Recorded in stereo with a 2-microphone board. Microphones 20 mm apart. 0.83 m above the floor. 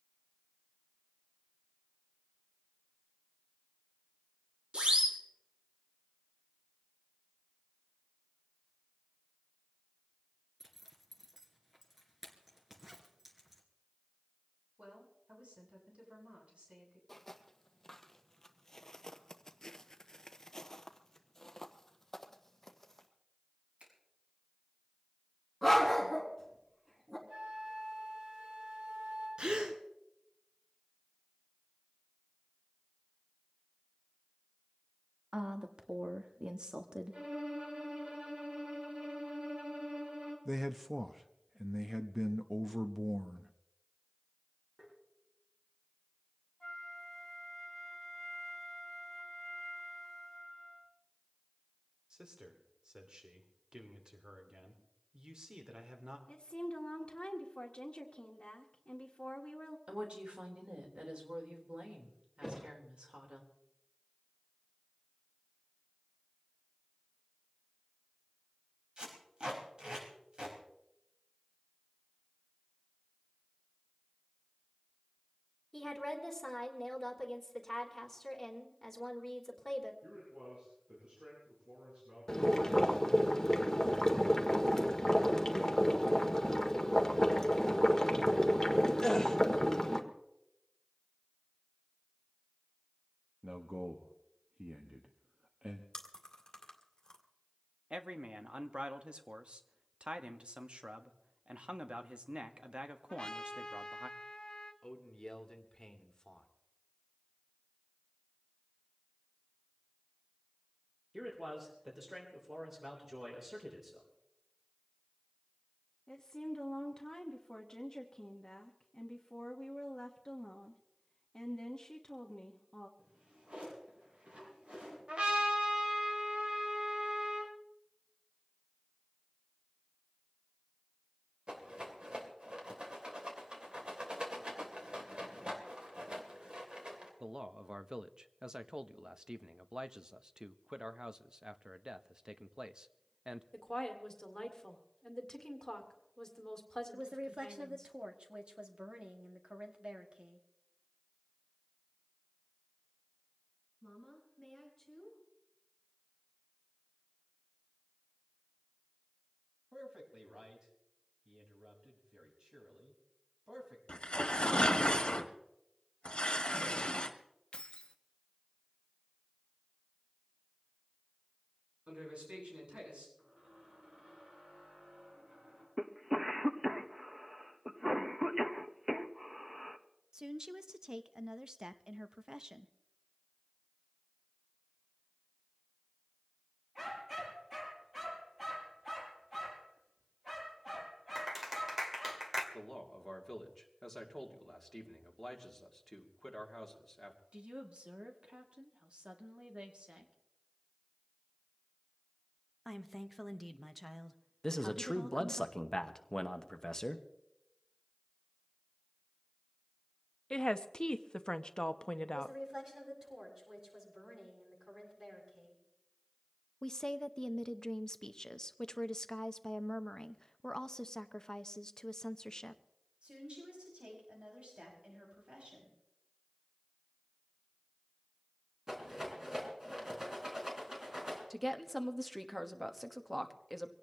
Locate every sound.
4.7 s a siren: 55° right (ahead or behind), 2.5 m
10.6 s a zipper: 10° right (ahead or behind), 2 m
14.8 s a woman speaking: 75° right (ahead or behind), 8 m
17.1 s footsteps: 10° left (ahead or behind), 1.7 m; by 23.1 s 15° left (ahead or behind), 2 m
23.8 s a finger snap: 80° right, 5.5 m
25.6 s a dog barking: centre (ahead or behind), 3.5 m
27.3 s a flute: 60° right (ahead or behind), 10 m
29.4 s a gasp: 45° right (ahead or behind), 1.7 m
35.3 s a woman speaking: 50° right (ahead or behind), 1.1 m
37.1 s a violin: 75° right (ahead or behind), 4.5 m
40.5 s a man speaking: 10° right (ahead or behind), 0.7 m
44.8 s tapping: 25° right (ahead or behind), 10 m
46.6 s a flute: 25° left (ahead or behind), 3 m
52.1 s a man speaking: 40° right (ahead or behind), 2 m
56.3 s a woman speaking: 55° left (ahead or behind), 1.5 m
59.9 s a woman speaking: 70° right (ahead or behind), 3.5 m
62.4 s a thud: 20° right (ahead or behind), 10 m
69.0 s tape being pulled: 45° right (ahead or behind), 5 m
75.7 s a woman speaking: 10° left (ahead or behind), 3.5 m
80.0 s a man speaking: 55° right (ahead or behind), 9 m
82.3 s boiling: 20° left (ahead or behind), 1.5 m
89.0 s a gasp: 25° left (ahead or behind), 2.5 m
93.4 s a man speaking: 50° right (ahead or behind), 1.3 m
95.9 s chewing: 30° left (ahead or behind), 2.0 m
97.9 s a man speaking: 60° right (ahead or behind), 1.2 m
103.1 s a trumpet: 50° left (ahead or behind), 1.6 m
104.8 s a man speaking: 35° left (ahead or behind), 2.0 m
111.1 s a man speaking: 10° right (ahead or behind), 3 m
116.1 s a woman speaking: 30° left (ahead or behind), 1.2 m
123.0 s a drawer: 80° right, 9.5 m
125.1 s a trumpet: 60° right (ahead or behind), 3 m
131.5 s a rattle: 55° right (ahead or behind), 3 m
137.2 s a man speaking: 35° right (ahead or behind), 0.7 m
143.5 s a woman speaking: 30° left (ahead or behind), 2 m
146.9 s a woman speaking: 60° right (ahead or behind), 1.9 m
153.8 s a woman speaking: 25° left (ahead or behind), 4 m
159.7 s a man speaking: 40° right (ahead or behind), 4.5 m
163.9 s tearing paper: 65° left (ahead or behind), 1.6 m
167.5 s keys jangling: 55° left (ahead or behind), 0.8 m
171.9 s a man speaking: 75° right (ahead or behind), 9 m
173.2 s a squeak: 55° right (ahead or behind), 6.5 m
175.8 s a cough: 5° right (ahead or behind), 1.1 m
180.1 s a woman speaking: 35° right (ahead or behind), 0.7 m
186.8 s a dog barking: 15° right (ahead or behind), 7.5 m
191.2 s a clap: 15° right (ahead or behind), 2 m
192.5 s a man speaking: 10° left (ahead or behind), 2.5 m
197.3 s a woman speaking: 65° right (ahead or behind), 2 m
202.7 s a woman speaking: 5° right (ahead or behind), 0.9 m
204.4 s a man speaking: 30° left (ahead or behind), 1.0 m
210.3 s a woman speaking: 40° left (ahead or behind), 0.8 m
212.1 s a woman speaking: 25° right (ahead or behind), 7 m
216.6 s a woman speaking: 30° left (ahead or behind), 0.7 m
223.0 s a woman speaking: 65° right (ahead or behind), 5.5 m
228.7 s a rattle: 30° right (ahead or behind), 5 m
231.3 s a woman speaking: centre (ahead or behind), 1.2 m